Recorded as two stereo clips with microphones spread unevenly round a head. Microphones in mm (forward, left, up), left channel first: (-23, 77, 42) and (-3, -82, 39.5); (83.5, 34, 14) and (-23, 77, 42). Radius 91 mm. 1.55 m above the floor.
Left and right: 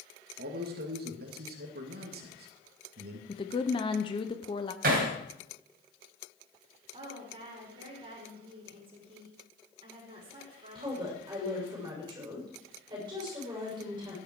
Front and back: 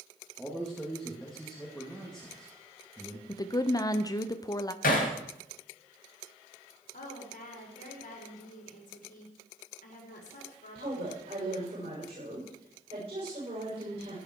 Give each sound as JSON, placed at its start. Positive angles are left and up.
{"t": 0.4, "sound": "a man speaking", "azimuth_deg": -110, "distance_m": 2.5}
{"t": 3.3, "sound": "a woman speaking", "azimuth_deg": 35, "distance_m": 0.9}
{"t": 4.8, "sound": "hammering", "azimuth_deg": -45, "distance_m": 3.5}
{"t": 6.9, "sound": "a woman speaking", "azimuth_deg": -25, "distance_m": 5.5}
{"t": 10.8, "sound": "a woman speaking", "azimuth_deg": -155, "distance_m": 6.5}